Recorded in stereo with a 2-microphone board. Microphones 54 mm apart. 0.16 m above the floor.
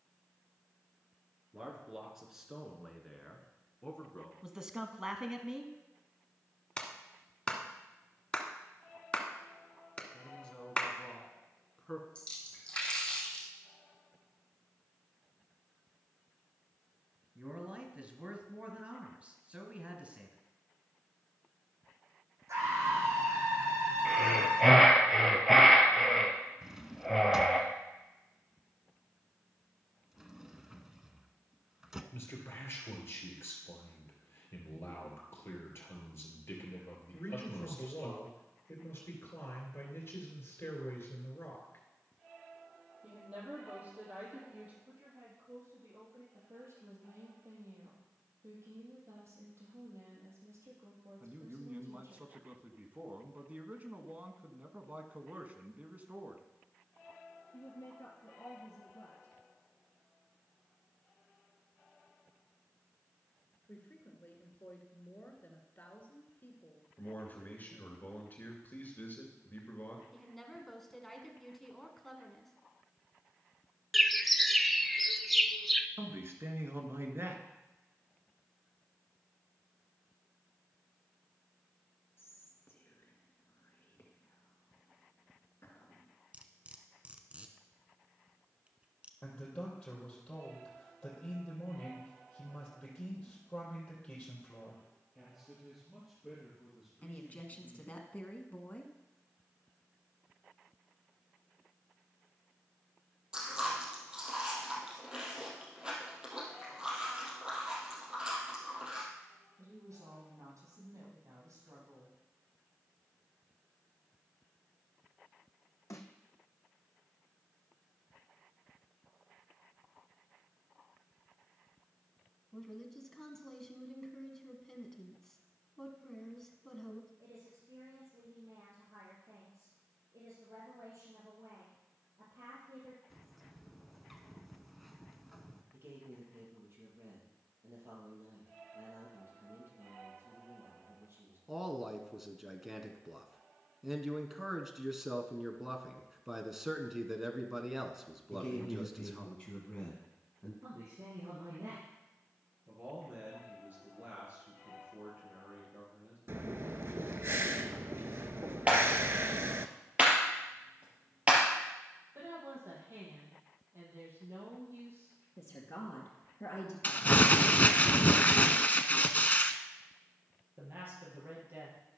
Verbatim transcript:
Large blocks of stone lay there, overgrown. Was the skunk laughing at me? Per Your life is worth more than ours, so we had to save it. Mister Bashwood, she explained, in loud, clear tones indicative of the Reaching from below, it must be climbed by niches and stairways in the rock. You've never boasted either of you to put your head close to the opening. The first was Lane Fenniel, who came with us into Honan as Mister Goforth's personal teacher. A new union might subsequently be formed, but the original one could never by coercion be restored. He would make up for all his neglect. We frequently employed more than a thousand people. For more information or to volunteer, please visit LibriVox. You've never boasted either beauty or cleverness. Somebody's standing on my neck. And the doctor was told that in the morning he must begin scrubbing the kitchen floor. As it is much better for the species. Any objections to that theory, boy? But he resolved not to submit without a struggle. What religious consolation would encourage your penitence? What prayers, what hope? It is experience leading man to higher things. It is the revelation of a way, a path hither. He gave me the paper which you have read, and the following night I allowed him to come into my room through the window over which he was. All life was a gigantic bluff, and you encouraged yourself in your bluffing by the certainty that everybody else was bluffing just as hard. Which you have read, and somebody's standing on my neck. Of all men, he was the last who could afford to marry a governess. But I was a hand, and there's no use. Is her God, her idea. The Mask of the Red Death.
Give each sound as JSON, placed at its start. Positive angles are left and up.
{"t": 1.5, "sound": "a man speaking", "side_deg": -15, "distance_m": 2.5}
{"t": 4.4, "sound": "a man speaking", "side_deg": -10, "distance_m": 1.0}
{"t": 6.8, "sound": "a clap", "side_deg": 20, "distance_m": 1.6}
{"t": 10.1, "sound": "a man speaking", "side_deg": 20, "distance_m": 1.9}
{"t": 12.2, "sound": "a splash", "side_deg": 20, "distance_m": 3.0}
{"t": 17.4, "sound": "a man speaking", "side_deg": -25, "distance_m": 1.7}
{"t": 22.5, "sound": "a scream", "side_deg": -65, "distance_m": 6.5}
{"t": 24.1, "sound": "breathing", "side_deg": 5, "distance_m": 1.7}
{"t": 26.6, "sound": "a drawer", "side_deg": -10, "distance_m": 0.7}
{"t": 32.1, "sound": "a man speaking", "side_deg": 50, "distance_m": 3.0}
{"t": 37.1, "sound": "a man speaking", "side_deg": 45, "distance_m": 2.5}
{"t": 43.0, "sound": "a woman speaking", "side_deg": -30, "distance_m": 4.5}
{"t": 44.9, "sound": "a woman speaking", "side_deg": -60, "distance_m": 5.0}
{"t": 46.3, "sound": "a woman speaking", "side_deg": -60, "distance_m": 4.5}
{"t": 51.2, "sound": "a man speaking", "side_deg": -30, "distance_m": 1.2}
{"t": 57.5, "sound": "a woman speaking", "side_deg": 55, "distance_m": 2.0}
{"t": 63.7, "sound": "a woman speaking", "side_deg": 40, "distance_m": 2.5}
{"t": 67.0, "sound": "a man speaking", "side_deg": 35, "distance_m": 2.5}
{"t": 70.1, "sound": "a woman speaking", "side_deg": 5, "distance_m": 1.6}
{"t": 73.9, "sound": "a bird", "side_deg": 5, "distance_m": 0.5}
{"t": 76.0, "sound": "a man speaking", "side_deg": -55, "distance_m": 1.8}
{"t": 82.2, "sound": "whispering", "side_deg": 50, "distance_m": 2.0}
{"t": 86.3, "sound": "cutlery clinking", "side_deg": -25, "distance_m": 0.9}
{"t": 89.2, "sound": "a man speaking", "side_deg": 20, "distance_m": 4.0}
{"t": 95.2, "sound": "a man speaking", "side_deg": 0, "distance_m": 3.5}
{"t": 97.0, "sound": "a woman speaking", "side_deg": 35, "distance_m": 1.4}
{"t": 103.3, "sound": "chewing", "side_deg": -15, "distance_m": 3.0}
{"t": 109.6, "sound": "a woman speaking", "side_deg": -75, "distance_m": 6.5}
{"t": 115.9, "sound": "a snare drum", "side_deg": 85, "distance_m": 1.2}
{"t": 122.5, "sound": "a woman speaking", "side_deg": 10, "distance_m": 1.4}
{"t": 127.2, "sound": "a woman speaking", "side_deg": -75, "distance_m": 4.5}
{"t": 133.1, "sound": "a bird", "side_deg": 0, "distance_m": 1.2}
{"t": 135.7, "sound": "a man speaking", "side_deg": -50, "distance_m": 4.5}
{"t": 141.5, "sound": "a man speaking", "side_deg": -5, "distance_m": 1.3}
{"t": 148.3, "sound": "a man speaking", "side_deg": 20, "distance_m": 1.7}
{"t": 150.6, "sound": "a man speaking", "side_deg": -75, "distance_m": 5.5}
{"t": 152.7, "sound": "a man speaking", "side_deg": -35, "distance_m": 3.0}
{"t": 156.3, "sound": "breathing", "side_deg": -55, "distance_m": 0.7}
{"t": 158.7, "sound": "a clap", "side_deg": -25, "distance_m": 3.5}
{"t": 162.2, "sound": "a woman speaking", "side_deg": -45, "distance_m": 5.5}
{"t": 165.4, "sound": "a woman speaking", "side_deg": 55, "distance_m": 2.0}
{"t": 166.8, "sound": "crumpling", "side_deg": 35, "distance_m": 0.6}
{"t": 170.6, "sound": "a man speaking", "side_deg": -40, "distance_m": 4.0}